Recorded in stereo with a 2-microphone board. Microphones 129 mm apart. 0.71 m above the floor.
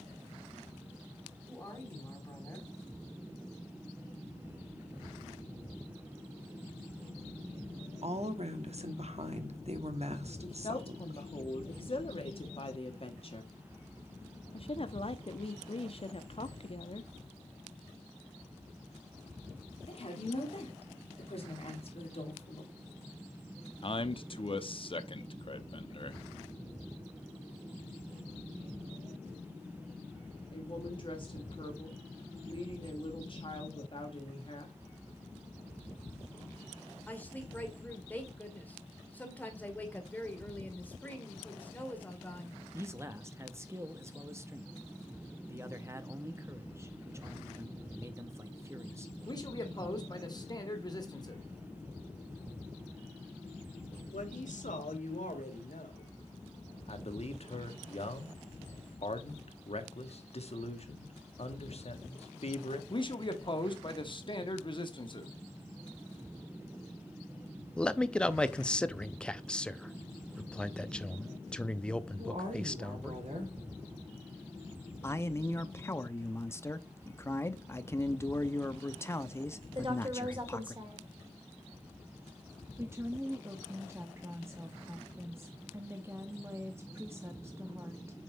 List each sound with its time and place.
1.5 s a woman speaking: 15° left (ahead or behind), 4 m
8.0 s a woman speaking: 55° right (ahead or behind), 1.1 m
10.4 s a woman speaking: 45° left (ahead or behind), 1.2 m
14.5 s a woman speaking: 45° left (ahead or behind), 0.8 m
19.9 s a woman speaking: 50° left (ahead or behind), 2 m
23.8 s a man speaking: 45° left (ahead or behind), 0.7 m
30.5 s a woman speaking: 40° left (ahead or behind), 1.5 m
37.1 s a woman speaking: 15° left (ahead or behind), 1.9 m
42.7 s a man speaking: 20° right (ahead or behind), 0.8 m
49.3 s a man speaking: 30° left (ahead or behind), 1.7 m
54.1 s a woman speaking: 75° left (ahead or behind), 2 m
56.9 s a man speaking: 55° left (ahead or behind), 1.2 m
62.9 s a man speaking: 40° left (ahead or behind), 1.3 m
67.8 s a man speaking: 5° left (ahead or behind), 0.6 m
72.2 s a woman speaking: 60° right (ahead or behind), 3 m
75.0 s a man speaking: 20° left (ahead or behind), 0.6 m
79.8 s a woman speaking: 40° right (ahead or behind), 2.5 m
82.8 s a woman speaking: 20° right (ahead or behind), 0.7 m